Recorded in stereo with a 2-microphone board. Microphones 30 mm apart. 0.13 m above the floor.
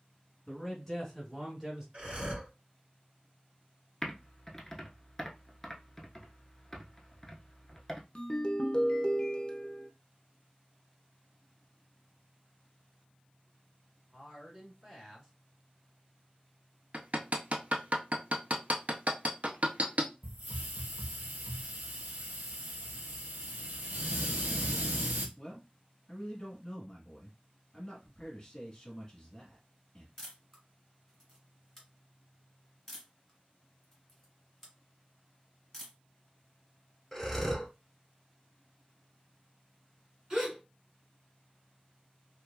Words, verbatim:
The Red Death have long devastated. Hard and fast. Well, I really don't know, my boy. I'm not prepared to say so much as that. And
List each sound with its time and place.
0.5 s a man speaking: 20° left (ahead or behind), 1.3 m; by 1.8 s 5° right (ahead or behind), 1.5 m
1.9 s breathing: 35° right (ahead or behind), 2 m
4.0 s typing on a keyboard: 10° left (ahead or behind), 0.6 m
8.2 s a ringtone: 30° left (ahead or behind), 0.5 m
14.1 s a woman speaking: 15° right (ahead or behind), 1.4 m
16.9 s hammering: 55° right (ahead or behind), 0.6 m
20.2 s a hiss: 70° right (ahead or behind), 0.8 m
25.4 s a man speaking: 20° left (ahead or behind), 1.4 m
30.2 s a camera shutter: 10° left (ahead or behind), 1.9 m
37.1 s breathing: 5° left (ahead or behind), 0.8 m
40.3 s a gasp: 20° right (ahead or behind), 1.6 m